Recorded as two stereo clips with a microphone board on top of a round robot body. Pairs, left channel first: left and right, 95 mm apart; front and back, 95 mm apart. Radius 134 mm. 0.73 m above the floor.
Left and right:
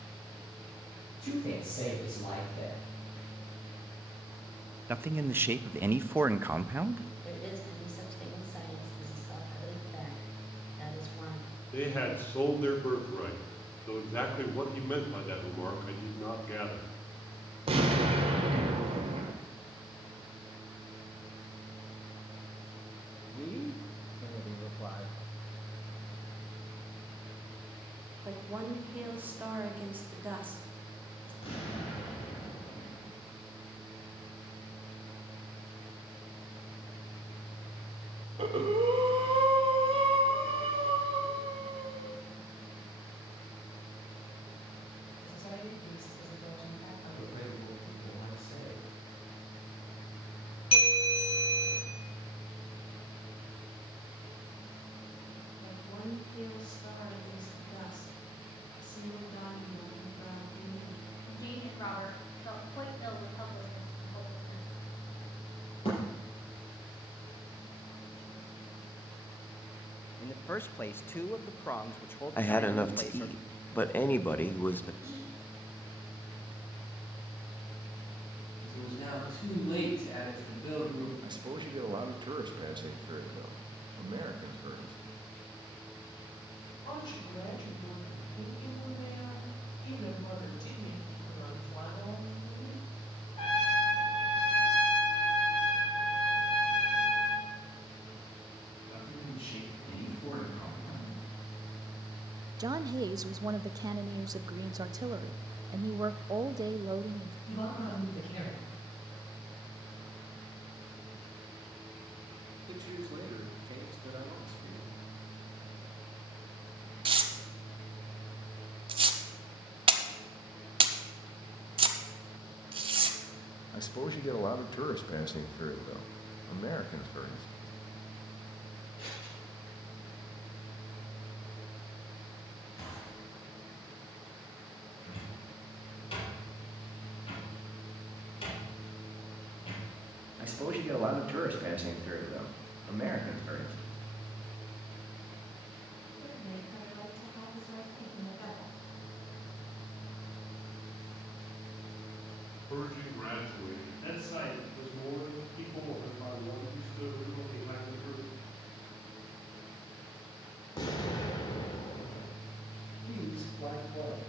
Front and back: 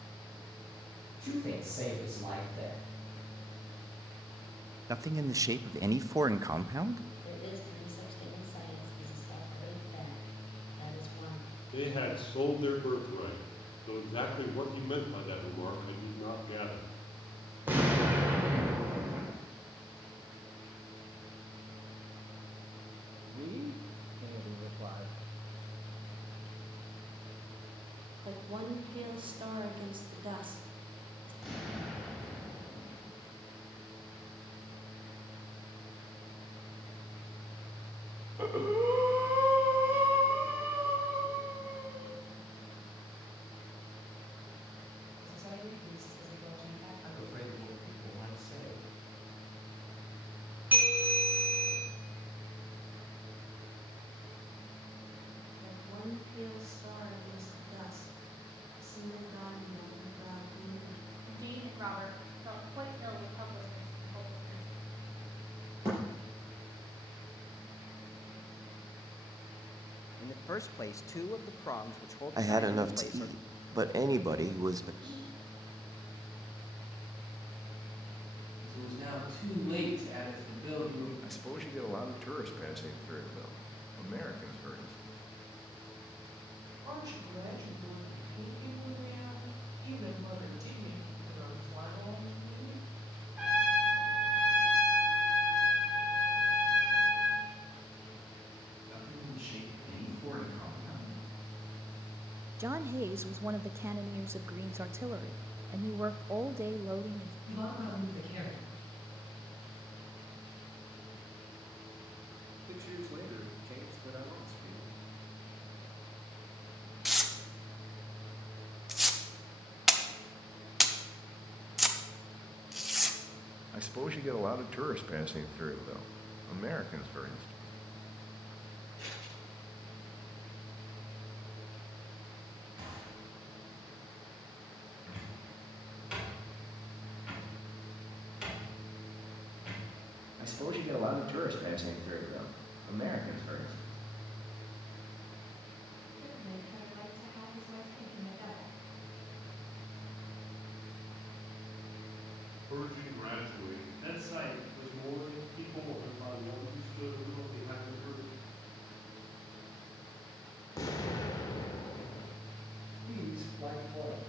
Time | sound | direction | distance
1.2 | a man speaking | 125° left | 4.5 m
4.9 | a man speaking | 145° right | 0.5 m
7.2 | a woman speaking | 10° left | 2.5 m
11.7 | a man speaking | 20° left | 2 m
17.7 | an explosion | 110° right | 1.2 m
23.3 | a man speaking | 170° left | 1.0 m
28.2 | a woman speaking | 160° right | 1.7 m
31.4 | an explosion | 90° left | 3.5 m
38.4 | breathing | 110° right | 1.3 m
45.2 | a man speaking | 125° left | 4 m
47.0 | a man speaking | 95° left | 4 m
50.7 | a bell | 110° left | 5 m
55.6 | a woman speaking | 125° left | 4.5 m
61.2 | a woman speaking | 135° left | 2.5 m
65.8 | a thud | 120° left | 4.5 m
70.2 | a man speaking | 35° left | 0.7 m
72.4 | a man speaking | 150° left | 0.7 m
75.0 | whispering | 150° right | 2.0 m
78.6 | a man speaking | 135° left | 6.5 m
81.2 | a man speaking | 90° right | 1.5 m
86.8 | a woman speaking | 130° left | 4.5 m
93.4 | a trumpet | 105° left | 5 m
98.9 | a man speaking | 115° left | 5.5 m
102.6 | a woman speaking | 125° right | 0.6 m
107.5 | a man speaking | 130° left | 6 m
112.7 | a man speaking | 125° right | 2 m
117.0 | tearing paper | 90° right | 0.8 m
123.7 | a man speaking | 105° left | 0.8 m
129.0 | scissors | 125° left | 6 m
132.8 | a gunshot | 145° left | 4 m
135.1 | a cupboard door | 100° left | 3.5 m
140.4 | a man speaking | 160° right | 2 m
146.2 | a woman speaking | 150° left | 5.5 m
152.7 | a man speaking | 150° left | 4 m
154.0 | a man speaking | 135° left | 4 m
160.8 | an explosion | 50° left | 0.6 m
163.1 | a man speaking | 105° left | 5 m